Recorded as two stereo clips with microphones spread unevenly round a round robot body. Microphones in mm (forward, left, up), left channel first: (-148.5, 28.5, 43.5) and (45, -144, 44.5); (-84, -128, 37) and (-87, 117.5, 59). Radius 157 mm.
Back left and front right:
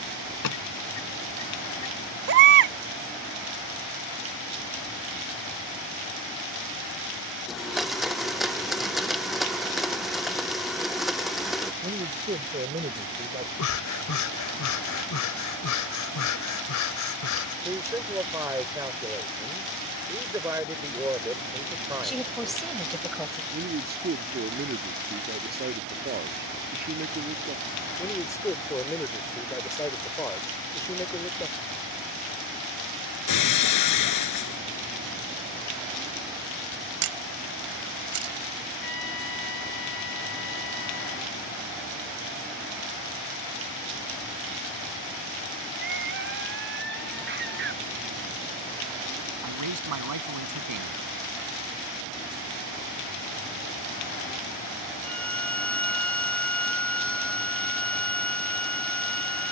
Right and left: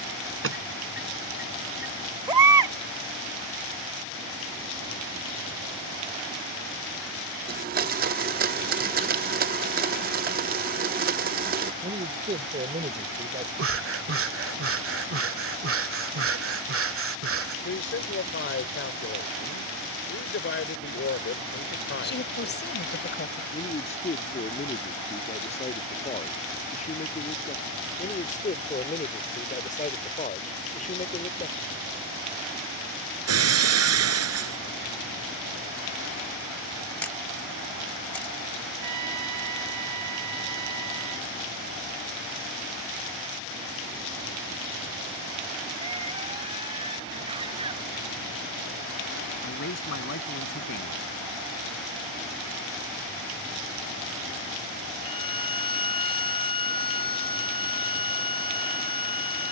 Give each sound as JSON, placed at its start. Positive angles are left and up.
{"t": 0.4, "sound": "an alarm", "azimuth_deg": 125}
{"t": 2.3, "sound": "a baby crying", "azimuth_deg": 15}
{"t": 7.5, "sound": "a blender", "azimuth_deg": 50}
{"t": 11.8, "sound": "a man speaking", "azimuth_deg": 25}
{"t": 13.6, "sound": "breathing", "azimuth_deg": 125}
{"t": 17.6, "sound": "a man speaking", "azimuth_deg": -120}
{"t": 22.0, "sound": "a woman speaking", "azimuth_deg": -130}
{"t": 23.5, "sound": "a man speaking", "azimuth_deg": -55}
{"t": 28.0, "sound": "a man speaking", "azimuth_deg": -145}
{"t": 33.3, "sound": "breaking glass", "azimuth_deg": 110}
{"t": 37.0, "sound": "a camera shutter", "azimuth_deg": -5}
{"t": 38.8, "sound": "a trumpet", "azimuth_deg": 85}
{"t": 45.8, "sound": "a scream", "azimuth_deg": 15}
{"t": 49.4, "sound": "a man speaking", "azimuth_deg": -35}
{"t": 55.0, "sound": "a violin", "azimuth_deg": -140}